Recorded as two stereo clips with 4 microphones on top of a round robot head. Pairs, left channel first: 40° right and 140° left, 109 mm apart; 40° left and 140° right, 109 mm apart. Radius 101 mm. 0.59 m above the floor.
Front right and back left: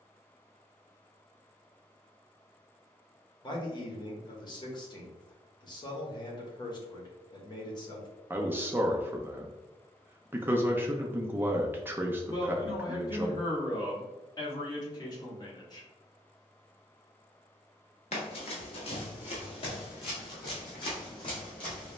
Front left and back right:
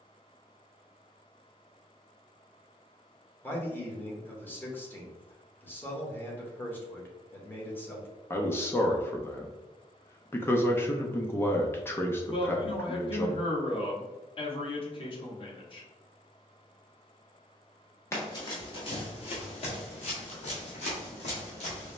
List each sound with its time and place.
3.4 s a man speaking: 25° right, 1.3 m
8.3 s a man speaking: 85° left, 0.6 m
12.3 s a man speaking: 10° left, 1.3 m
18.1 s running footsteps: 20° right, 0.6 m; by 22.0 s 10° left, 2.5 m